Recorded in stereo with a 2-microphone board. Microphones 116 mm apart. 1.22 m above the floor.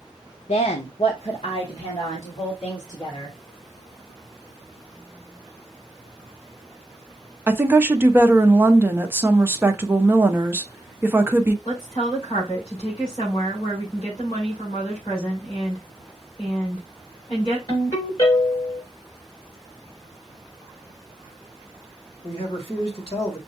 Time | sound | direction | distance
0.5 | a woman speaking | 80° left | 0.5 m
7.5 | a woman speaking | 20° right (ahead or behind) | 0.6 m
11.7 | a woman speaking | 55° left (ahead or behind) | 4.5 m
17.7 | a ringtone | 45° left (ahead or behind) | 3.5 m
22.2 | a man speaking | 50° left (ahead or behind) | 1.9 m